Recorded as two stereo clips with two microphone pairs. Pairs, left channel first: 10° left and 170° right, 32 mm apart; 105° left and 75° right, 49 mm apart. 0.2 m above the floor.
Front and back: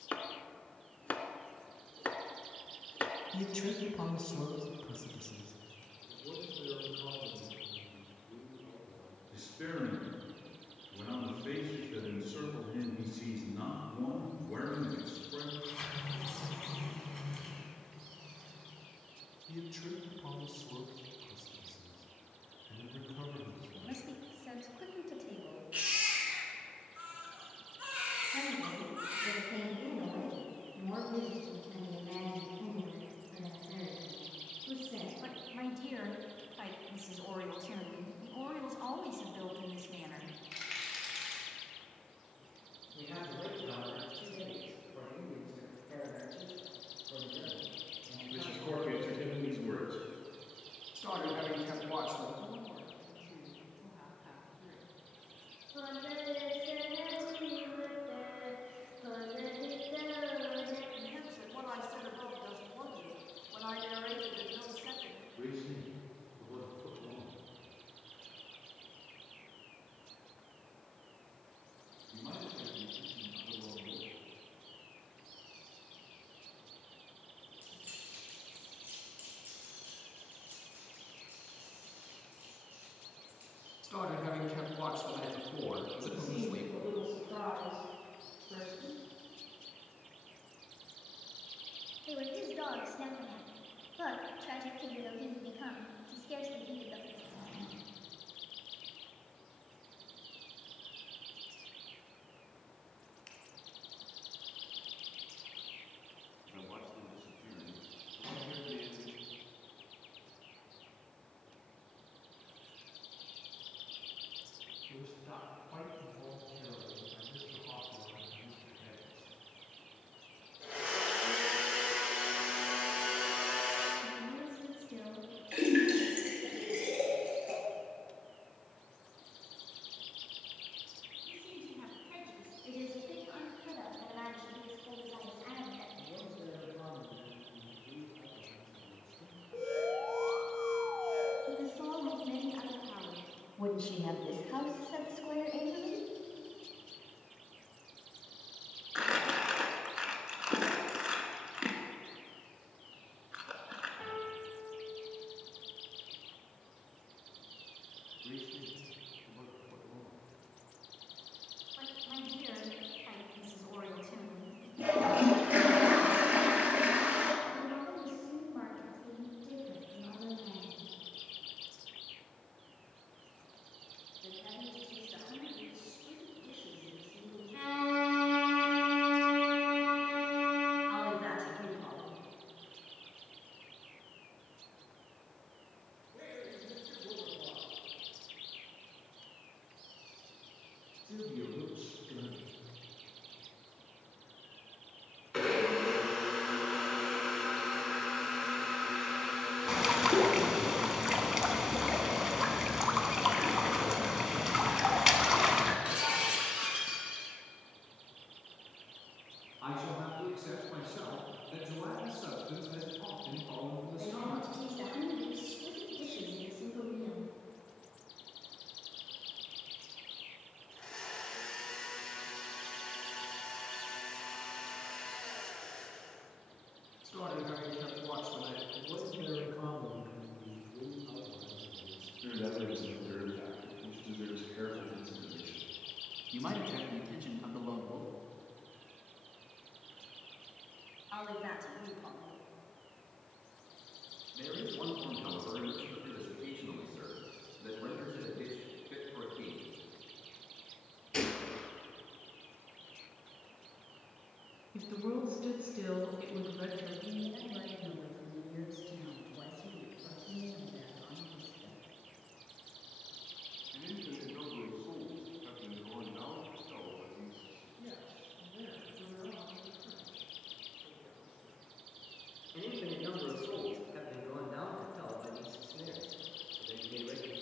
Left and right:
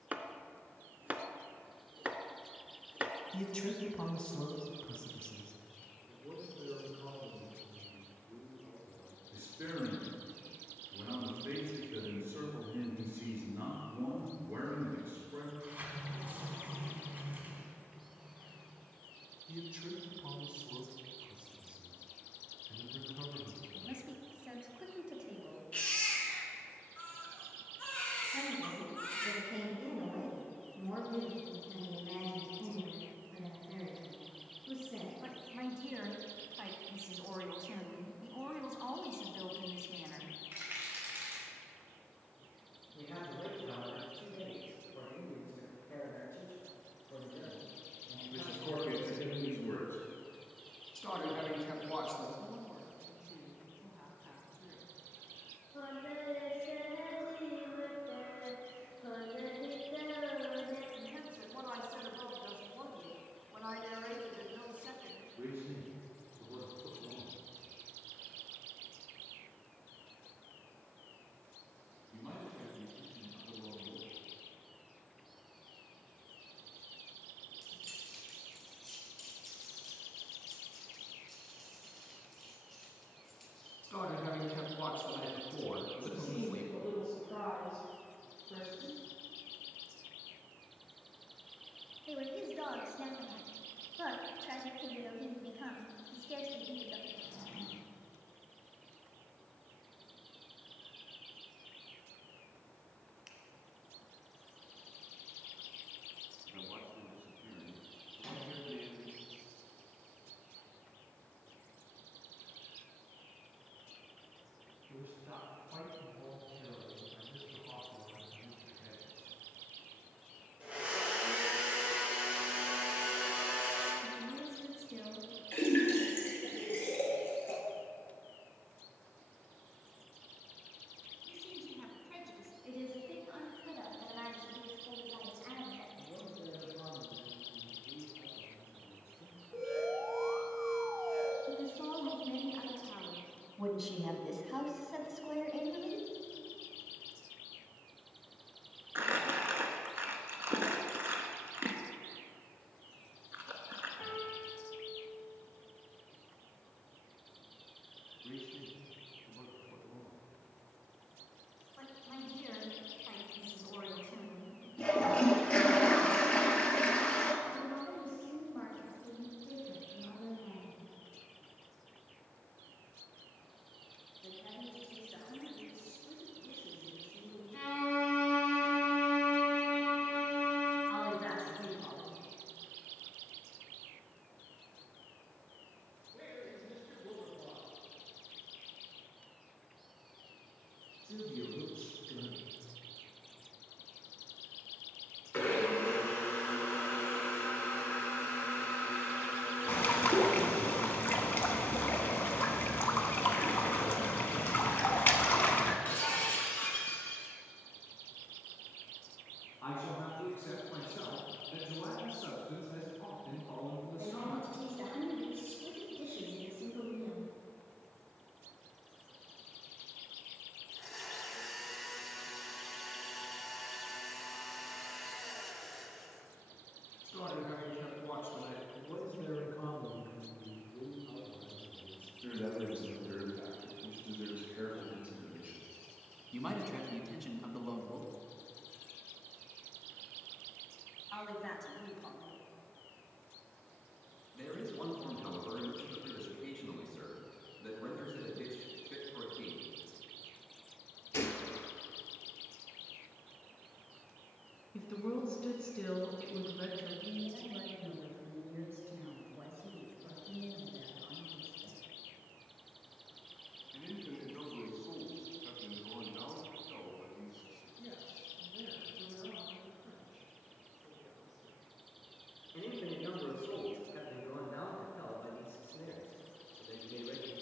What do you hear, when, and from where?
0.1 s chopping: 20° right, 0.5 m
3.3 s a man speaking: 55° left, 1.2 m
6.1 s a man speaking: 90° right, 1.9 m
9.3 s a man speaking: 95° right, 3 m
15.6 s a sliding door: 60° right, 1.3 m
19.5 s a man speaking: 60° right, 1.2 m
23.7 s a woman speaking: 80° right, 1.1 m
25.7 s a baby crying: 165° left, 1.5 m
28.3 s a woman speaking: 145° right, 3 m
35.2 s a woman speaking: 115° right, 1.1 m
40.5 s a rattle: 90° right, 2.5 m
42.9 s a man speaking: 105° left, 2.5 m
48.3 s a man speaking: 90° left, 3 m
51.0 s a man speaking: straight behind, 1.6 m
52.4 s a woman speaking: 125° right, 1.1 m
55.7 s singing: 140° left, 3.5 m
60.9 s a woman speaking: 105° right, 1.6 m
65.4 s a man speaking: 95° right, 2 m
72.1 s a man speaking: 160° right, 1.8 m
77.6 s keys jangling: 170° right, 2.5 m
83.8 s a man speaking: 80° left, 2 m
86.0 s a woman speaking: 170° left, 3 m
88.8 s whispering: 165° right, 1.7 m
92.1 s a woman speaking: 80° right, 1.1 m
97.1 s a drawer: 175° left, 3 m
103.3 s a finger snap: 10° right, 1.5 m
106.5 s a man speaking: 95° right, 1.3 m
108.2 s a microwave: straight behind, 2.5 m
114.9 s a man speaking: 55° right, 1.6 m
120.6 s a blender: 135° right, 3.5 m
124.0 s a woman speaking: 160° right, 1.4 m
125.5 s a splash: 145° left, 2.0 m
131.3 s a woman speaking: 160° right, 1.5 m
132.7 s a woman speaking: 125° right, 2 m
135.9 s a man speaking: 95° left, 3.5 m
139.5 s an alarm: 10° right, 1.1 m
141.5 s a woman speaking: 125° left, 1.7 m
143.6 s a woman speaking: 5° left, 1.1 m
148.9 s crumpling: 100° right, 0.8 m
154.0 s a piano: 150° left, 3.5 m
158.2 s a man speaking: 150° left, 1.1 m
161.8 s a woman speaking: 90° left, 1.5 m
164.8 s a toilet flushing: 170° left, 1.0 m
167.4 s a woman speaking: 85° left, 1.5 m
174.2 s a woman speaking: 130° left, 2.5 m
177.5 s a violin: 160° left, 3.5 m
180.9 s a woman speaking: 150° left, 2.5 m
186.1 s a woman speaking: 160° right, 3 m
191.0 s a man speaking: 170° left, 2.5 m
195.3 s a blender: 105° left, 1.8 m
199.7 s a bird: 120° left, 0.8 m
205.8 s breaking glass: 145° left, 1.5 m
209.6 s a man speaking: 120° left, 1.7 m
214.0 s a woman speaking: 105° right, 3.5 m
220.7 s a blender: 20° left, 1.0 m
227.0 s a man speaking: 85° left, 2 m
228.7 s a man speaking: 120° left, 2 m
232.2 s a man speaking: 135° right, 3 m
236.3 s a man speaking: 155° right, 1.2 m
241.1 s a woman speaking: 175° left, 1.2 m
244.3 s a man speaking: 175° left, 1.9 m
251.1 s a gunshot: 85° left, 0.8 m
254.7 s a woman speaking: 165° left, 1.9 m
257.0 s a woman speaking: 80° right, 2.5 m
263.7 s a man speaking: 160° right, 1.7 m
267.8 s a woman speaking: 160° right, 3 m
272.5 s a man speaking: 110° left, 2 m